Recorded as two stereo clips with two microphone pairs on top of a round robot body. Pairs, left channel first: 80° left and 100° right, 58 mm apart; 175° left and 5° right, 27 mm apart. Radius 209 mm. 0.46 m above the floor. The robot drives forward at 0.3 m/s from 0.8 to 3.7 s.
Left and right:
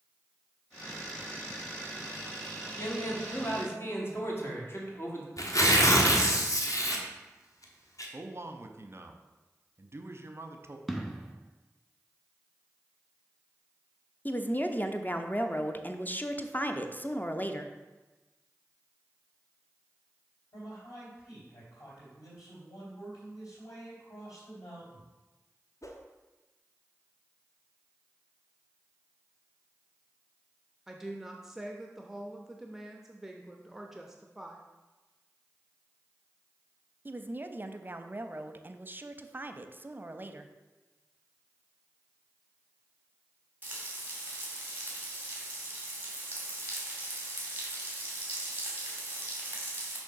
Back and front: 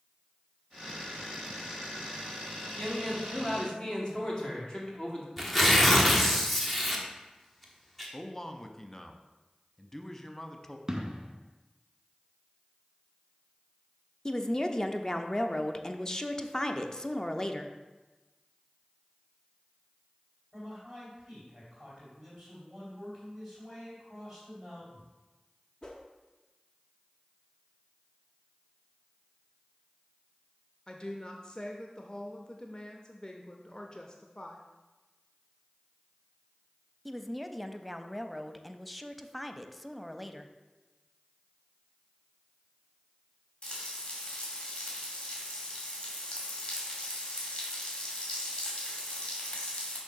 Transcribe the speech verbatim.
Young man pulled out his hands towards her, tripped over the... Go along with you now, and do as your mother told you. He was near the Underground Railroad and was sure to find it sooner or later. From a high peak, I caught a glimpse of one working this way across the mountain. I do not say that the whole of the demands of England are justified. He was near the Underground Railroad and was sure to find it sooner or later.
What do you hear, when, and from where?
2.8 s a man speaking: 105° left, 2 m; by 5.3 s 115° left, 2 m
5.4 s tearing paper: 85° left, 1.2 m
8.1 s a man speaking: 115° right, 0.9 m
10.9 s an explosion: 10° right, 1.2 m
14.2 s a woman speaking: 115° left, 0.8 m
20.5 s a man speaking: 85° left, 3.5 m
25.8 s a whoosh: 105° left, 0.9 m
30.9 s a woman speaking: 175° right, 0.9 m
37.0 s a woman speaking: 90° right, 0.7 m
43.6 s frying: 160° right, 2.5 m